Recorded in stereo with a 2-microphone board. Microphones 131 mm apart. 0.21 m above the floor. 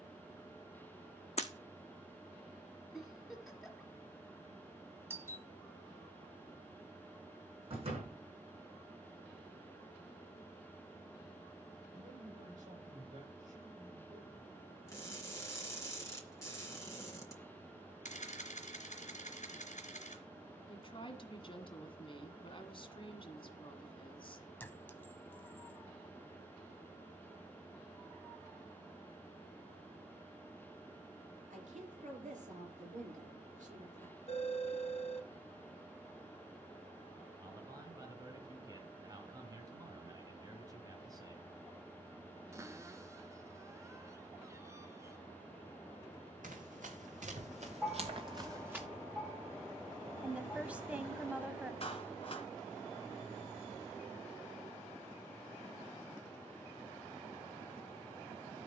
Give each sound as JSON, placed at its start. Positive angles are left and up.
{"t": 1.4, "sound": "breaking glass", "side_deg": 55, "distance_m": 1.2}
{"t": 2.9, "sound": "a giggle", "side_deg": -5, "distance_m": 1.7}
{"t": 5.1, "sound": "a doorbell", "side_deg": -20, "distance_m": 1.7}
{"t": 7.7, "sound": "a door slam", "side_deg": -50, "distance_m": 7.0}
{"t": 11.9, "sound": "a man speaking", "side_deg": -65, "distance_m": 9.5}
{"t": 14.9, "sound": "crushing", "side_deg": 25, "distance_m": 2.5}
{"t": 18.1, "sound": "a camera shutter", "side_deg": 65, "distance_m": 3.0}
{"t": 20.7, "sound": "a woman speaking", "side_deg": 40, "distance_m": 1.5}
{"t": 24.6, "sound": "a clink", "side_deg": 15, "distance_m": 0.8}
{"t": 31.5, "sound": "a woman speaking", "side_deg": -70, "distance_m": 4.0}
{"t": 34.3, "sound": "a phone ringing", "side_deg": 55, "distance_m": 1.5}
{"t": 37.4, "sound": "a man speaking", "side_deg": -30, "distance_m": 2.5}
{"t": 42.5, "sound": "a cupboard door", "side_deg": -20, "distance_m": 1.1}
{"t": 46.4, "sound": "running footsteps", "side_deg": -80, "distance_m": 4.0}
{"t": 47.8, "sound": "a bell", "side_deg": -5, "distance_m": 1.9}
{"t": 50.2, "sound": "a woman speaking", "side_deg": -10, "distance_m": 1.2}
{"t": 51.8, "sound": "a clap", "side_deg": 45, "distance_m": 1.8}